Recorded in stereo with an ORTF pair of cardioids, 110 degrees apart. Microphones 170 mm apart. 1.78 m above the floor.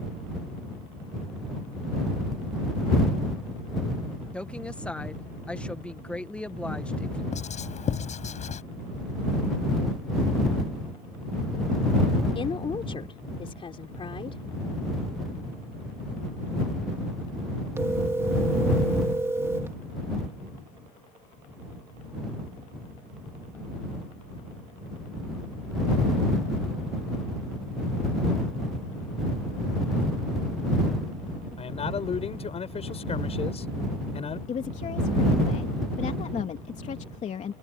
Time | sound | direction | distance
4.3 | a woman speaking | 5° left | ?
7.3 | writing | 40° left | ?
12.3 | a woman speaking | 30° left | ?
17.8 | a phone ringing | 15° right | ?
31.6 | a man speaking | 35° left | ?
34.5 | a woman speaking | 45° left | ?